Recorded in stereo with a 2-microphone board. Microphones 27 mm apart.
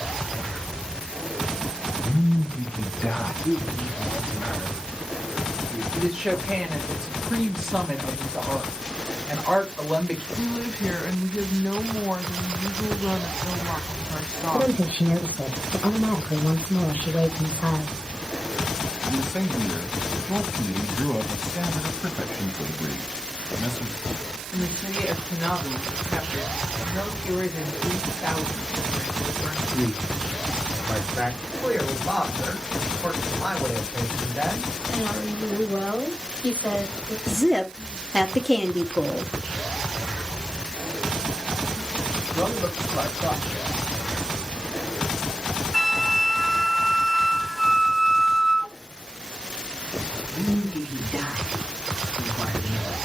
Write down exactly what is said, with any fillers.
It is Chopin at the supreme summit of his art. An art Alembic. We live here and we give no more than the usual run of no mark with our stock. I don't think she noticed it, but automatically once more she waved in sight. In the same year, the Gulf Committee drew up a standard of perfection for the breed. In the city of Kanabu, captured no fewer than three thousand different Right back clearly Bob, sir. According to my way of thinking, Dad. And really well, he said, zip at the candy pull. Well, looks like Gotcha. When did he die?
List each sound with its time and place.
2.0 s a man speaking: 35° left (ahead or behind), 0.7 m
3.4 s a man speaking: 50° left (ahead or behind), 1.1 m
5.9 s a woman speaking: 20° right (ahead or behind), 1.3 m
10.4 s a woman speaking: 35° left (ahead or behind), 0.7 m
14.5 s a woman speaking: 60° left (ahead or behind), 0.7 m
19.1 s a man speaking: 15° left (ahead or behind), 0.6 m
24.5 s a woman speaking: 75° left (ahead or behind), 2.5 m
29.7 s a man speaking: 15° right (ahead or behind), 1.1 m
31.6 s a man speaking: 10° right (ahead or behind), 1.6 m
34.9 s a woman speaking: 85° left, 1.4 m
37.3 s a woman speaking: 10° right (ahead or behind), 0.9 m
42.3 s a man speaking: 80° left, 2 m
45.7 s a flute: centre (ahead or behind), 0.6 m
50.3 s a man speaking: 80° left, 3 m